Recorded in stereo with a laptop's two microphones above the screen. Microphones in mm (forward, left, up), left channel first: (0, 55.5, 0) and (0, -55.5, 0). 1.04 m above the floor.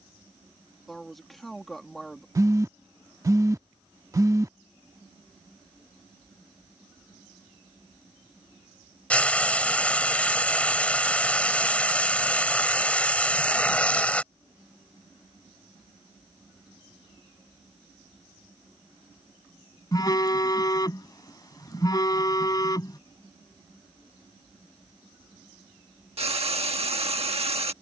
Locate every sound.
0.9 s a woman speaking: centre (ahead or behind)
2.4 s a phone buzzing: 30° right (ahead or behind)
9.1 s frying: 10° left (ahead or behind)
19.9 s a phone buzzing: 35° left (ahead or behind)
26.2 s frying: 65° right (ahead or behind)